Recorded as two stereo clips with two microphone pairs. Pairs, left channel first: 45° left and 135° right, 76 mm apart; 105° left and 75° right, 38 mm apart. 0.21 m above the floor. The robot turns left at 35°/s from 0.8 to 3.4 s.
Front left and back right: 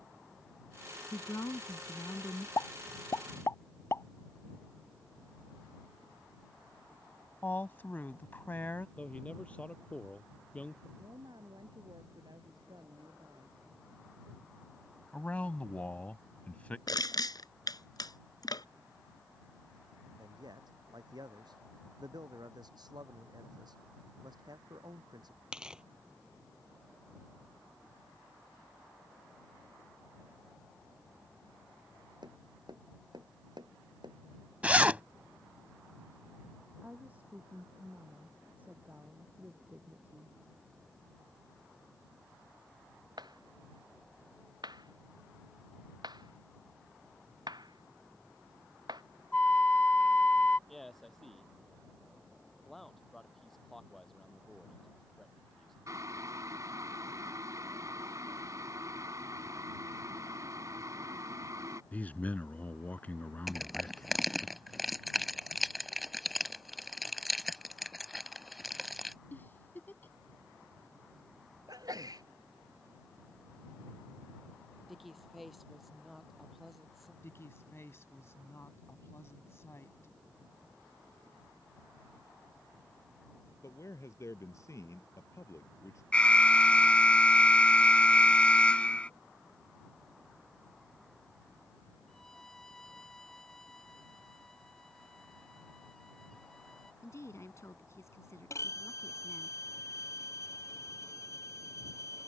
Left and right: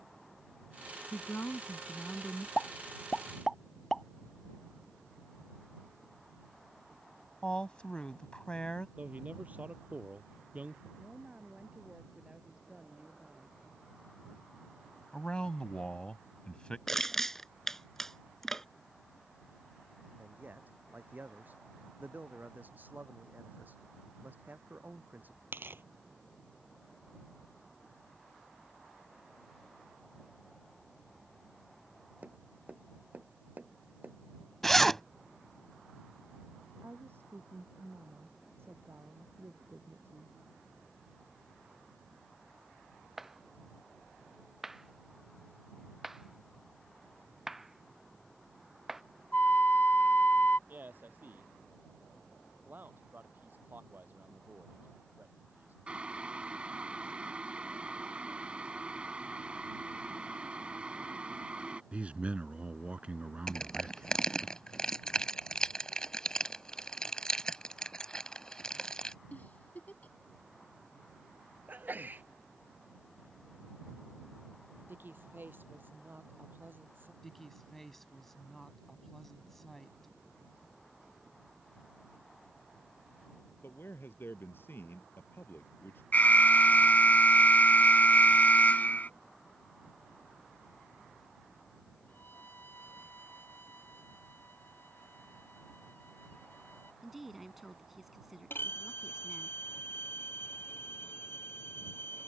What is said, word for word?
The ground is random. All through the prayer. Though he never sought a quarrel, young... No man went to work without his gun nearby. Around the wall, and fixed. And yet, like the others, the builder of this slovenly edifice must have her own principles. I was speaking to Mama, said Gowan with dignity. Yes, I see. Blount brought a piece clockwise around the board into the threat piece. These men are all walking around the wreck. Dickie's face was not a pleasant sight. Dickie's face was not a pleasant sight. But where has there been seen a public which... Indeed, I am told that he is considered to be the luckiest man.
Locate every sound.
1.1 s a woman speaking: 85° left; by 2.5 s 35° left
2.6 s a pop: 50° left; by 4.0 s 20° left
7.4 s a woman speaking: 70° left
9.0 s a man speaking: 30° right
11.0 s a woman speaking: 140° right
15.1 s a man speaking: 85° left
16.9 s crushing: 25° left
20.2 s a man speaking: 115° right
25.5 s tearing paper: 55° right
32.2 s tapping: 120° right
34.6 s a zipper: straight behind
36.8 s a woman speaking: 65° right
43.2 s a clap: 160° right
49.3 s a flute: 105° left
50.7 s a man speaking: 45° right
55.9 s boiling: 125° right
61.9 s a man speaking: 25° right
63.5 s crushing: 135° left
69.3 s a giggle: 95° left
71.7 s a sneeze: 110° right
74.9 s a woman speaking: 50° right
77.2 s a woman speaking: 25° left
83.6 s a man speaking: 90° left
86.1 s an alarm: 110° left
92.1 s a violin: 125° left
97.0 s a woman speaking: 5° left
98.5 s a violin: 90° left